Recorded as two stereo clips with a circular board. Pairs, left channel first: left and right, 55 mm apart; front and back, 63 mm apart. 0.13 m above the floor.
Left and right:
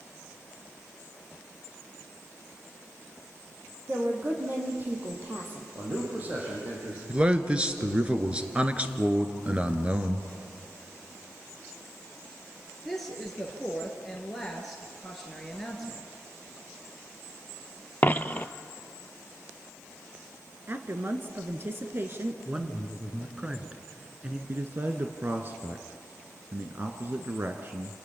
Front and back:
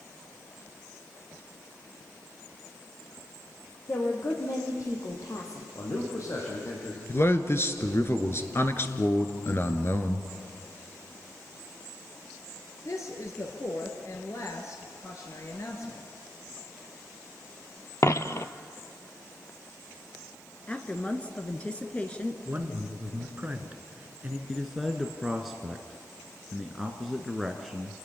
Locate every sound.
3.9 s a woman speaking: 35° right, 5 m
5.8 s a man speaking: 30° right, 4.5 m
7.1 s a man speaking: 25° right, 1.5 m
12.8 s a woman speaking: 5° left, 2.5 m
18.0 s a dropped coin: 35° left, 0.6 m
20.7 s a woman speaking: 65° right, 1.8 m
22.4 s a man speaking: 145° right, 1.8 m
24.5 s a man speaking: 95° right, 1.3 m